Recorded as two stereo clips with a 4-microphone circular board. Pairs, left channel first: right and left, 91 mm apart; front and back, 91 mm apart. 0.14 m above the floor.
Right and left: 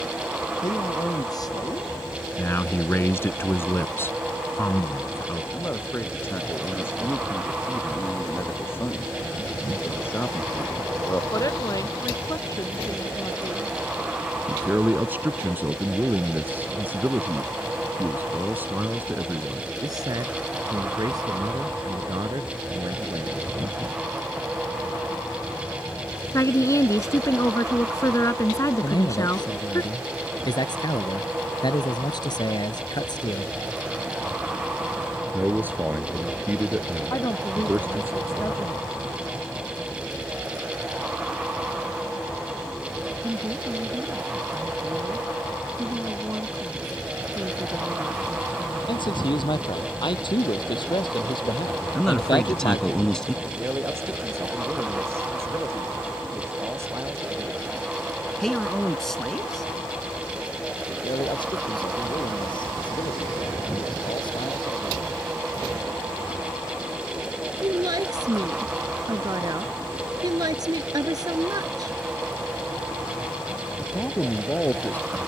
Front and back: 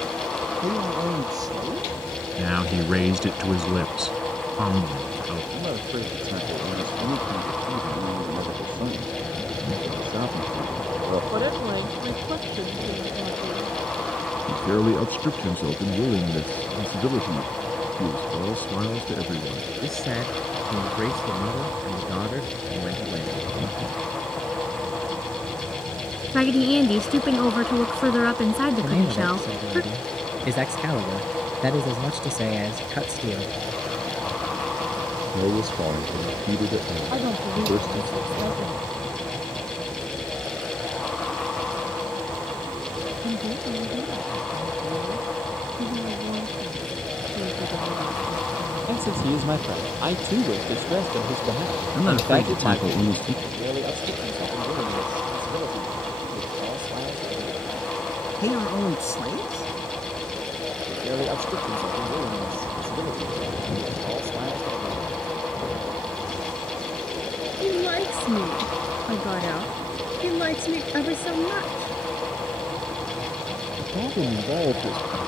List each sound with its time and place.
0.6 s a man speaking: 135° right
2.4 s a man speaking: 105° right
5.5 s a man speaking: 155° right
11.3 s a woman speaking: 140° right
14.5 s a man speaking: 50° left
19.8 s a man speaking: 85° left
26.3 s a woman speaking: 85° right
28.8 s a man speaking: 100° right
35.3 s a man speaking: 155° left
37.1 s a woman speaking: 145° right
43.2 s a woman speaking: 155° left
48.9 s a man speaking: 115° right
51.9 s a man speaking: 25° right
53.4 s a man speaking: 150° left
58.4 s a man speaking: 10° right
60.9 s a man speaking: 115° right
67.6 s a woman speaking: 60° left
73.8 s a man speaking: 155° right